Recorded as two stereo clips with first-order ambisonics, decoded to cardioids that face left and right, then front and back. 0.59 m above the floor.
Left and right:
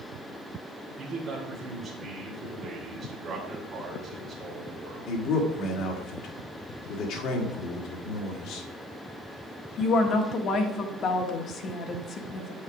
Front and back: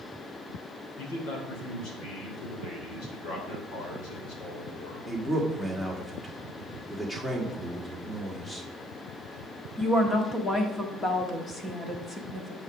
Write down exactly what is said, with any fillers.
He did not refuse leave to the ladies to drop their cards in his hall. A brook ran out of it, with a tranquil noise. You are not the wife of Baldos, he added significantly.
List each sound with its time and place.
1.0 s a man speaking: 25° right, 2.5 m
5.1 s a man speaking: 80° left, 1.5 m
9.8 s a woman speaking: 60° left, 1.2 m